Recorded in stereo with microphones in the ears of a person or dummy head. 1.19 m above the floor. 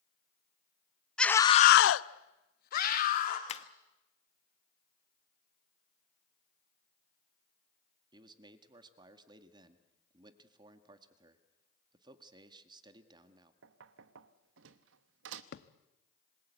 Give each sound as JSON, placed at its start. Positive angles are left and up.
{"t": 1.2, "sound": "a scream", "side_deg": 5, "distance_m": 1.0}
{"t": 3.5, "sound": "breaking glass", "side_deg": 40, "distance_m": 0.9}
{"t": 8.1, "sound": "a man speaking", "side_deg": -25, "distance_m": 1.7}
{"t": 13.6, "sound": "knocking", "side_deg": -75, "distance_m": 1.0}
{"t": 15.5, "sound": "a thud", "side_deg": 60, "distance_m": 0.9}